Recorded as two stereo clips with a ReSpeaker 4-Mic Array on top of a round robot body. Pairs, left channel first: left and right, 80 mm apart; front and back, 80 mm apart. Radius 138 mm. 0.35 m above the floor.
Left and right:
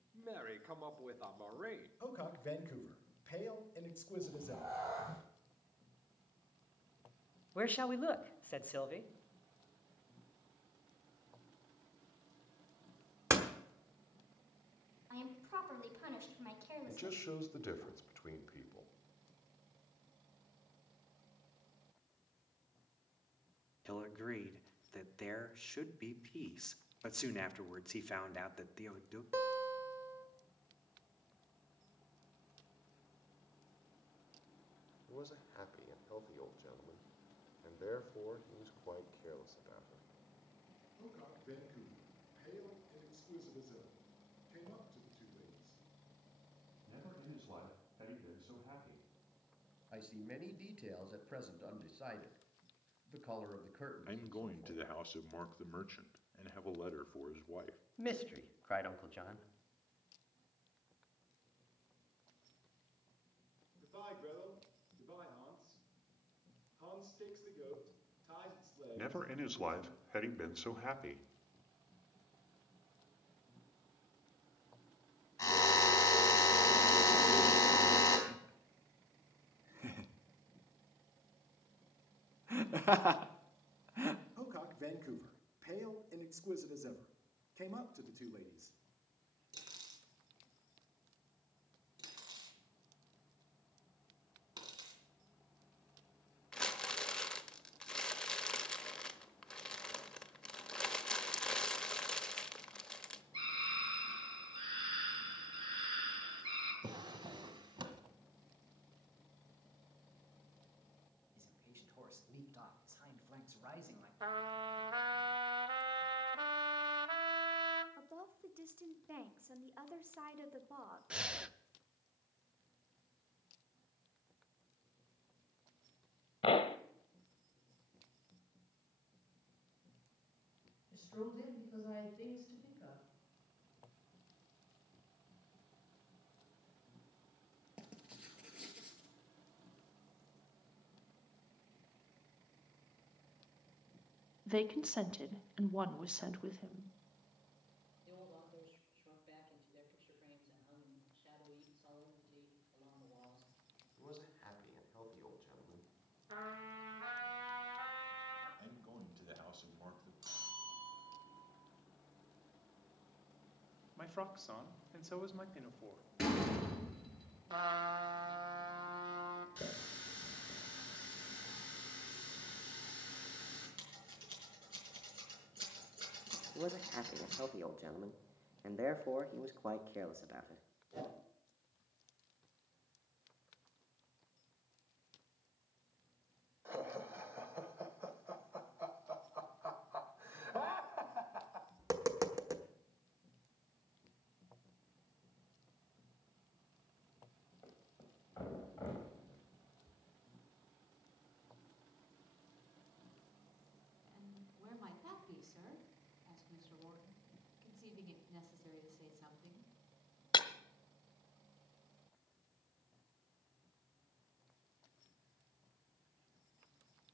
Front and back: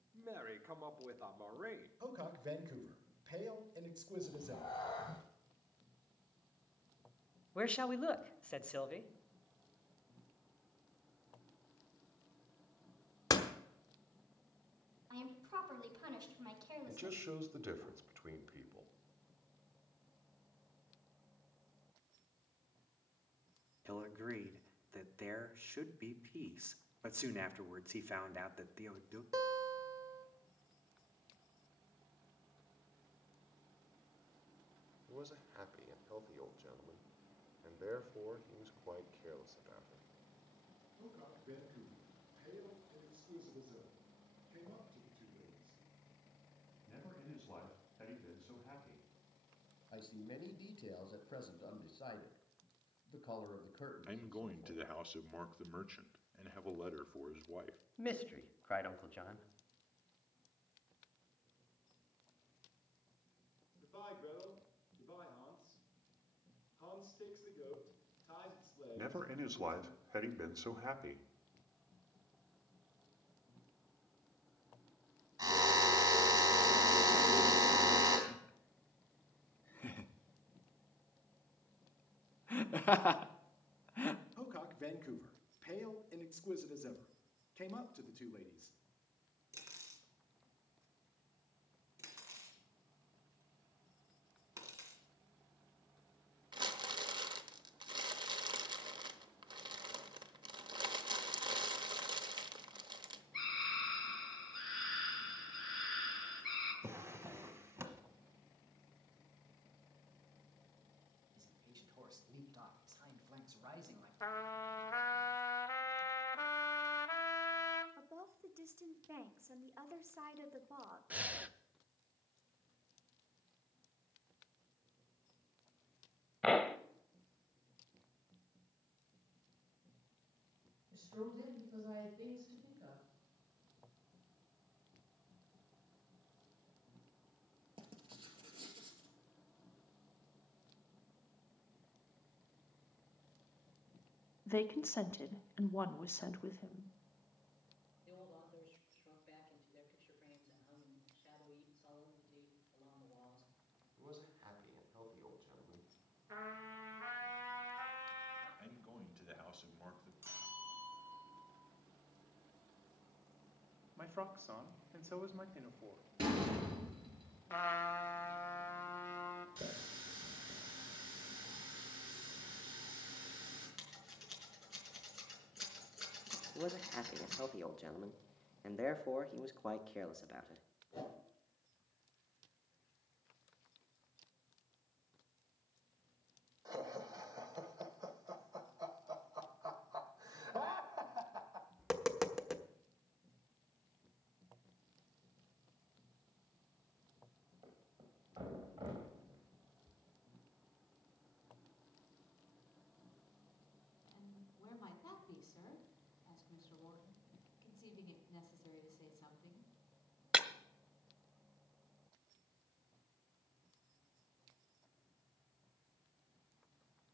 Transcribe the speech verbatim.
Mary, come up with a marine. Pocock, Vancouver. Pale and exquisite as ever. Where shall we look? Said Sylvie. I am properly punished for my carelessness. It just shows the difference between people. Hill agreed that there should be peace, but soon afterwards he found out that Theodore... He was a happy and healthy old gentleman, and therefore he was quite careless about her. Pocock, Vancouver, pale and exquisite as ever, came up to the two ladies. Never in his life had he been so happy. I see many details at present undecided. The color of the curtain. I'm going to the house of Mark the merchant and have a letter for his wife. Mystery, cried Uncle John. Goodbye, Gretel. Goodbye, Hans. Hans takes the goat, ties its legs. Never in his life had he been so happy. Pocock, Vancouver, pale and exquisite as ever, came up to the two ladies. Horse leaped off, his hind flanks rising like... Above the distant banks on the other side of the bog. I strolled in because I had things to think of. They consented, and one was sent with him. The old uncles shrunk back into their picture frames and hung in shadowy solemnity along the walls. He was a happy and healthy old gentleman. I'm going to the house of Mark the... My frock's on, and so is my pinafore. He was a happy and healthy old gentleman, and therefore he was quite careless about it. And where might that be, sir? Asked Mister Wharton, conceiving it necessary to say something.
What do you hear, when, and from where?
0.1 s a man speaking: 140° right, 1.2 m
2.0 s a man speaking: 150° left, 2.5 m
4.2 s a cat meowing: 35° right, 3.5 m
7.5 s a man speaking: 50° left, 1.2 m
13.3 s a door slam: 40° right, 1.9 m
15.1 s a woman speaking: 145° right, 3 m
16.9 s a man speaking: 135° left, 1.8 m
23.9 s a man speaking: 170° left, 1.4 m
29.3 s a guitar: 150° right, 2.5 m
35.1 s a man speaking: 135° left, 1.4 m
41.0 s a man speaking: straight behind, 8.5 m
46.9 s a man speaking: 80° right, 3.5 m
49.9 s a man speaking: 15° right, 2.5 m
54.1 s a man speaking: 120° left, 0.9 m
58.0 s a man speaking: 40° left, 1.5 m
63.8 s a man speaking: 65° right, 7 m
69.0 s a man speaking: 170° right, 1.4 m
75.4 s a drill: 150° left, 4 m
78.3 s laughter: 55° right, 1.0 m
84.4 s a man speaking: 65° right, 1.7 m
89.5 s cutlery clinking: 125° right, 2.5 m
96.5 s crumpling: 170° left, 1.1 m
103.3 s a scream: 90° right, 6.5 m
106.8 s a drawer: 120° right, 1.4 m
111.3 s a man speaking: 145° right, 2.5 m
114.2 s a trumpet: 55° right, 0.7 m
118.0 s a woman speaking: 140° right, 1.6 m
121.1 s breathing: 145° right, 0.8 m
126.4 s a pop: 85° left, 0.7 m
130.9 s a woman speaking: 160° left, 7.5 m
137.8 s writing: 165° right, 1.8 m
144.5 s a woman speaking: 25° right, 0.8 m
148.1 s a man speaking: 75° right, 8.5 m
154.0 s a man speaking: 165° left, 4 m
156.3 s a trumpet: 125° right, 4 m
158.6 s a man speaking: 105° right, 3 m
160.2 s a bell: 125° right, 2.5 m
164.0 s a man speaking: 170° right, 1.6 m
166.2 s a door slam: 175° right, 5 m
167.5 s a trumpet: 65° right, 1.1 m
169.6 s a running tap: 160° left, 4.5 m
173.8 s scissors: 95° right, 5 m
176.6 s a man speaking: 80° right, 1.2 m
180.9 s a whoosh: 50° right, 7 m
186.7 s laughter: 150° right, 2.0 m
191.8 s tapping: 100° right, 1.4 m
197.6 s a thud: 155° left, 5 m
204.1 s a woman speaking: 50° right, 4 m
210.3 s breaking glass: 105° left, 0.9 m